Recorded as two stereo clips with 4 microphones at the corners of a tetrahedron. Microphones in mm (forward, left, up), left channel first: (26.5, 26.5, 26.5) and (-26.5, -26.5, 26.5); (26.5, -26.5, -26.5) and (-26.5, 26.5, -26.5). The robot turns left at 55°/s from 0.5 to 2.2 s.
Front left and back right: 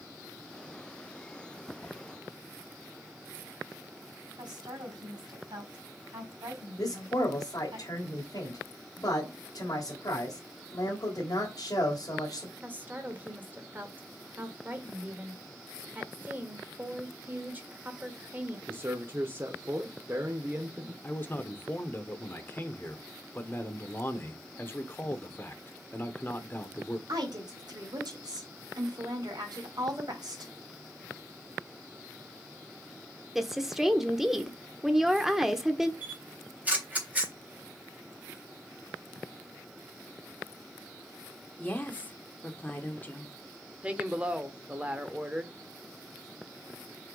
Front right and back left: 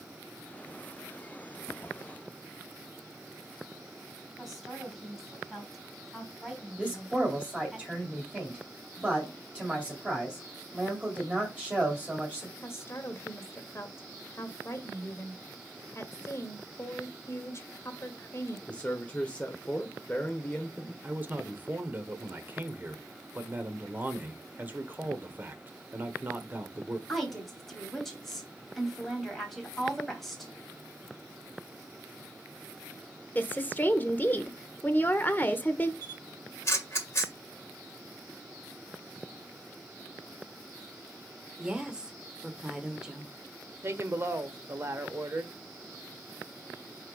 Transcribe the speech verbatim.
How startled he must have felt. How frightened. This horrible sight turned me faint, but, to my surprise, my uncle did not show so much surprise. How startled he must have felt. How frightened even. At seeing four huge copper craniums. The servitors set forth, bearing the infant. I was not informed of it when I came here, but Madame Delaunay has recalled the fact, and I cannot doubt the work. I did the Three Witches, and Philander acted all the rest. This is strange indeed, when your eyes have been... Yes, replied Ojo. Take him below, the latter ordered.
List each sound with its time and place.
4.4 s a woman speaking: 140° right, 3.5 m
6.8 s a man speaking: 60° left, 2 m
12.6 s a woman speaking: 80° right, 1.6 m
18.7 s a man speaking: 100° right, 0.9 m
21.0 s a man speaking: 85° left, 0.9 m
27.1 s a woman speaking: 135° right, 3 m
33.4 s a woman speaking: 55° right, 0.8 m
36.0 s a camera shutter: 75° right, 1.7 m
41.6 s a woman speaking: 70° left, 1.0 m
43.8 s a woman speaking: 160° left, 0.9 m